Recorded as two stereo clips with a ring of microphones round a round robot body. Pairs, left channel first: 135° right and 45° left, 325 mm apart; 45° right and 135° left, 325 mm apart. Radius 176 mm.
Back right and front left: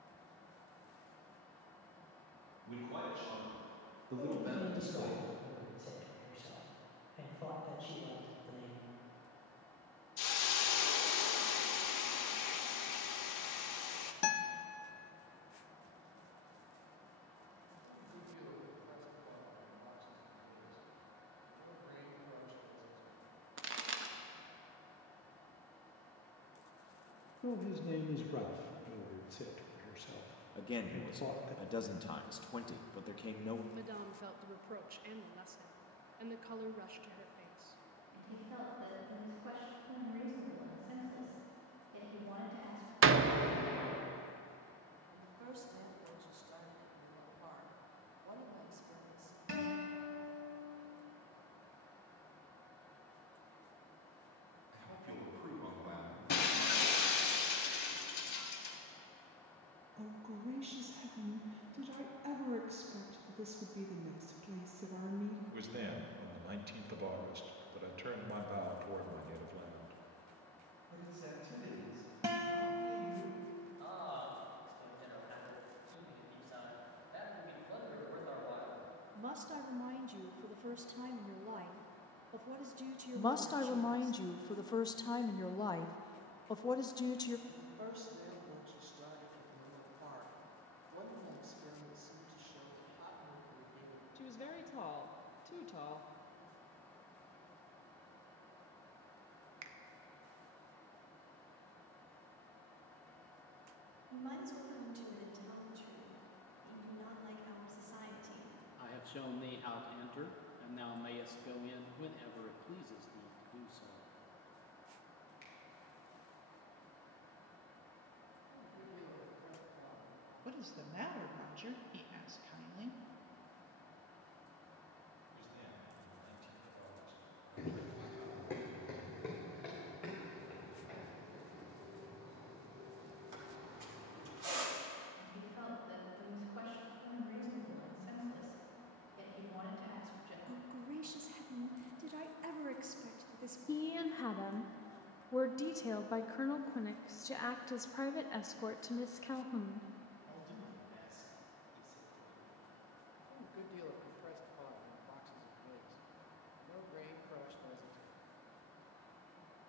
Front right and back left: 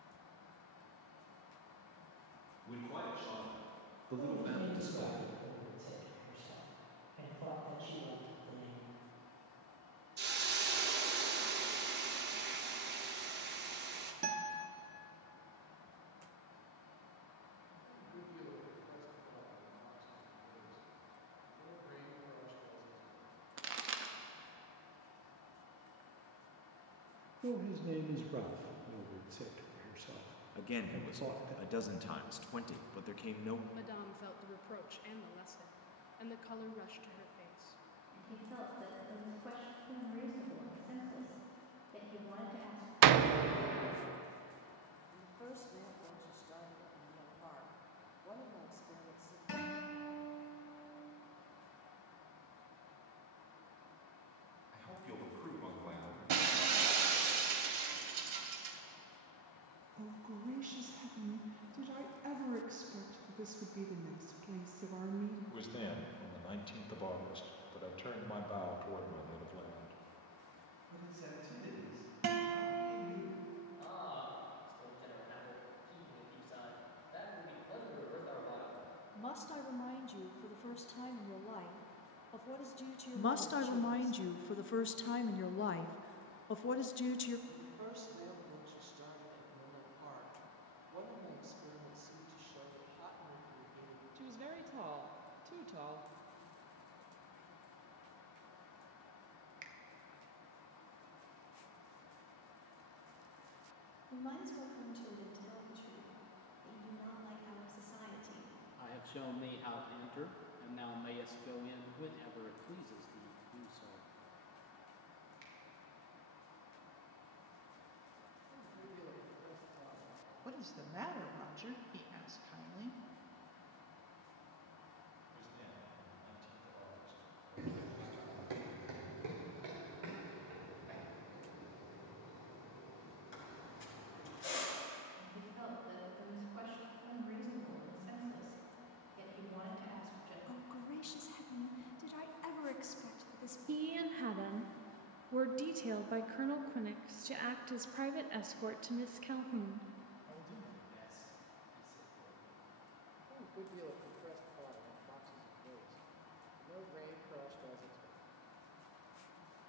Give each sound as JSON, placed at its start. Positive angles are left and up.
{"t": 2.6, "sound": "a man speaking", "azimuth_deg": 30, "distance_m": 2.5}
{"t": 4.2, "sound": "a man speaking", "azimuth_deg": 140, "distance_m": 3.0}
{"t": 10.2, "sound": "a hiss", "azimuth_deg": -165, "distance_m": 0.8}
{"t": 14.2, "sound": "a guitar", "azimuth_deg": -155, "distance_m": 0.6}
{"t": 17.7, "sound": "a man speaking", "azimuth_deg": 5, "distance_m": 2.5}
{"t": 23.6, "sound": "a pop", "azimuth_deg": 90, "distance_m": 0.8}
{"t": 27.4, "sound": "a man speaking", "azimuth_deg": -175, "distance_m": 0.9}
{"t": 30.6, "sound": "a man speaking", "azimuth_deg": -65, "distance_m": 0.7}
{"t": 33.7, "sound": "a woman speaking", "azimuth_deg": 0, "distance_m": 0.5}
{"t": 38.1, "sound": "a woman speaking", "azimuth_deg": 50, "distance_m": 1.8}
{"t": 43.0, "sound": "a door slam", "azimuth_deg": 100, "distance_m": 0.5}
{"t": 45.1, "sound": "a woman speaking", "azimuth_deg": 35, "distance_m": 1.3}
{"t": 49.5, "sound": "a guitar", "azimuth_deg": -10, "distance_m": 2.5}
{"t": 54.7, "sound": "a man speaking", "azimuth_deg": 50, "distance_m": 3.0}
{"t": 56.3, "sound": "breaking glass", "azimuth_deg": 160, "distance_m": 1.1}
{"t": 60.0, "sound": "a woman speaking", "azimuth_deg": 95, "distance_m": 0.8}
{"t": 65.5, "sound": "a man speaking", "azimuth_deg": 15, "distance_m": 1.1}
{"t": 70.9, "sound": "a man speaking", "azimuth_deg": 105, "distance_m": 3.5}
{"t": 72.2, "sound": "a guitar", "azimuth_deg": 120, "distance_m": 0.6}
{"t": 73.8, "sound": "a man speaking", "azimuth_deg": 30, "distance_m": 4.5}
{"t": 79.2, "sound": "a woman speaking", "azimuth_deg": 5, "distance_m": 0.8}
{"t": 83.2, "sound": "a woman speaking", "azimuth_deg": -65, "distance_m": 0.5}
{"t": 87.5, "sound": "a woman speaking", "azimuth_deg": 95, "distance_m": 1.7}
{"t": 94.2, "sound": "a woman speaking", "azimuth_deg": 180, "distance_m": 0.5}
{"t": 99.6, "sound": "a finger snap", "azimuth_deg": 70, "distance_m": 0.8}
{"t": 104.1, "sound": "a woman speaking", "azimuth_deg": 30, "distance_m": 2.5}
{"t": 108.8, "sound": "a man speaking", "azimuth_deg": -90, "distance_m": 0.7}
{"t": 115.4, "sound": "a finger snap", "azimuth_deg": 110, "distance_m": 1.9}
{"t": 118.4, "sound": "a man speaking", "azimuth_deg": 80, "distance_m": 3.5}
{"t": 120.5, "sound": "a woman speaking", "azimuth_deg": 70, "distance_m": 0.9}
{"t": 125.3, "sound": "a man speaking", "azimuth_deg": 85, "distance_m": 3.0}
{"t": 127.6, "sound": "running footsteps", "azimuth_deg": -175, "distance_m": 0.7}
{"t": 133.3, "sound": "a squeak", "azimuth_deg": 10, "distance_m": 1.8}
{"t": 135.2, "sound": "a woman speaking", "azimuth_deg": 90, "distance_m": 3.0}
{"t": 140.5, "sound": "a woman speaking", "azimuth_deg": -20, "distance_m": 0.9}
{"t": 143.7, "sound": "a woman speaking", "azimuth_deg": 155, "distance_m": 0.6}
{"t": 150.3, "sound": "a man speaking", "azimuth_deg": 35, "distance_m": 3.5}
{"t": 153.2, "sound": "a man speaking", "azimuth_deg": -150, "distance_m": 0.9}